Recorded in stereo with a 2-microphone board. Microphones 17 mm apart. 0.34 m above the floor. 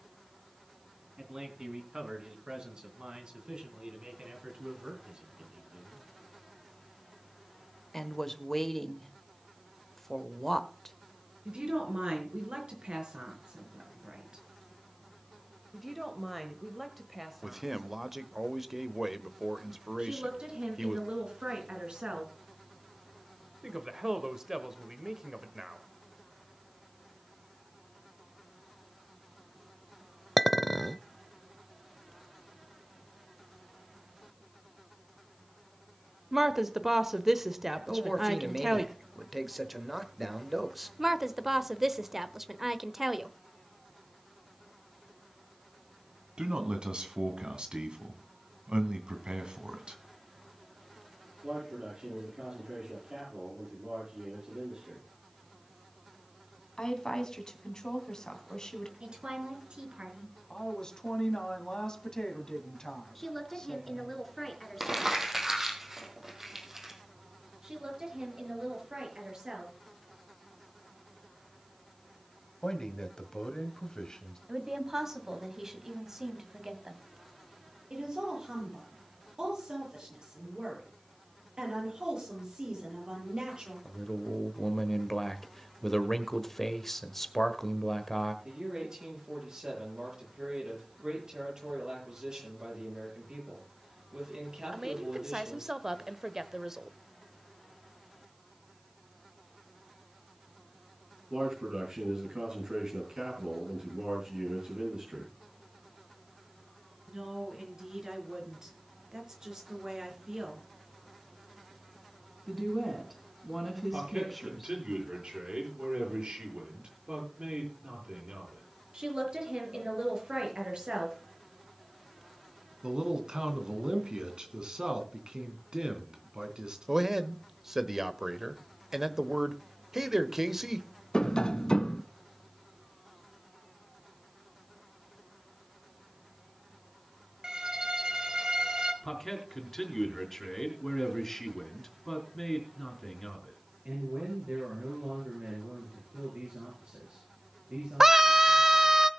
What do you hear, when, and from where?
1.2 s a man speaking: 35° right (ahead or behind), 3 m; by 6.1 s 75° right (ahead or behind), 3.5 m
7.9 s a woman speaking: 20° left (ahead or behind), 1.1 m
11.4 s a woman speaking: 75° right (ahead or behind), 5 m
15.7 s a woman speaking: centre (ahead or behind), 1.2 m
17.4 s a man speaking: 15° right (ahead or behind), 0.9 m
20.0 s a woman speaking: 70° right (ahead or behind), 4.5 m
23.6 s a man speaking: 25° right (ahead or behind), 1.4 m
30.4 s a clink: 5° left (ahead or behind), 0.6 m
36.3 s a woman speaking: 20° right (ahead or behind), 0.9 m
37.9 s a man speaking: 5° right (ahead or behind), 1.1 m
41.0 s a woman speaking: 15° right (ahead or behind), 0.9 m
46.4 s a man speaking: 65° right (ahead or behind), 3 m
51.4 s a man speaking: 50° right (ahead or behind), 9.5 m
56.8 s a woman speaking: 35° left (ahead or behind), 3 m
59.0 s a woman speaking: 75° right (ahead or behind), 5.5 m
60.5 s a woman speaking: 45° left (ahead or behind), 2.5 m
63.1 s a woman speaking: 10° left (ahead or behind), 3.5 m
64.8 s crumpling: 25° right (ahead or behind), 3 m
67.6 s a woman speaking: 50° right (ahead or behind), 6 m
72.6 s a man speaking: 40° left (ahead or behind), 2.5 m
74.5 s a woman speaking: 30° right (ahead or behind), 2.5 m
77.9 s a woman speaking: 60° right (ahead or behind), 9 m
83.8 s a man speaking: 20° left (ahead or behind), 1.4 m
88.4 s a man speaking: 50° right (ahead or behind), 8.5 m
94.7 s a woman speaking: 30° right (ahead or behind), 0.9 m
101.3 s a man speaking: 55° right (ahead or behind), 4 m
107.1 s a woman speaking: 45° right (ahead or behind), 4.5 m
112.5 s a woman speaking: 5° right (ahead or behind), 4 m
113.9 s a man speaking: 80° right, 8 m
118.9 s a woman speaking: 65° right (ahead or behind), 5 m
122.8 s a man speaking: 60° right (ahead or behind), 3 m
126.9 s a man speaking: 25° right (ahead or behind), 1.0 m
131.1 s tapping: 55° left (ahead or behind), 0.7 m
137.4 s a violin: 50° right (ahead or behind), 1.8 m
139.0 s a man speaking: 25° left (ahead or behind), 4.5 m
143.8 s a man speaking: 75° right (ahead or behind), 6.5 m
148.0 s a scream: 25° right (ahead or behind), 0.9 m